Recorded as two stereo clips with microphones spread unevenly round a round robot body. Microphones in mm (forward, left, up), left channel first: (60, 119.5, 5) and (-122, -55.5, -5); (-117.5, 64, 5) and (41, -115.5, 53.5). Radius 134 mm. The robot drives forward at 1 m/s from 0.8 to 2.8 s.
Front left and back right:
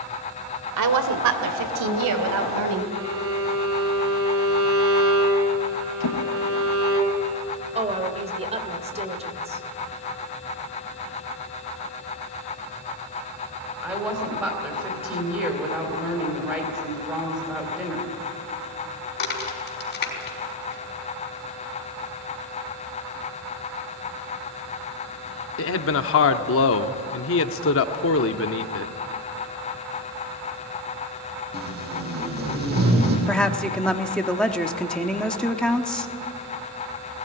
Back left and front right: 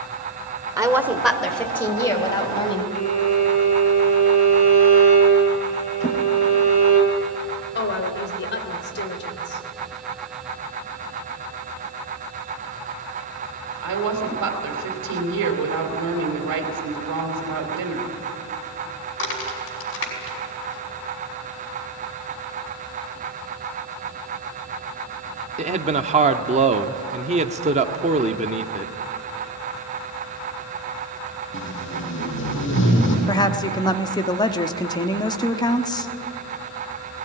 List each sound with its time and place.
0.8 s a woman speaking: 130° right, 1.6 m; by 2.8 s 160° right, 3 m
2.9 s a violin: 165° right, 5.5 m
6.0 s a drawer: 65° left, 4 m
7.8 s a woman speaking: 160° left, 2.5 m
13.8 s a woman speaking: 55° right, 3 m
19.1 s a crack: 95° left, 5 m
25.6 s a man speaking: 20° left, 1.0 m
31.5 s tape being pulled: 175° left, 5.5 m
33.3 s a woman speaking: 130° left, 1.2 m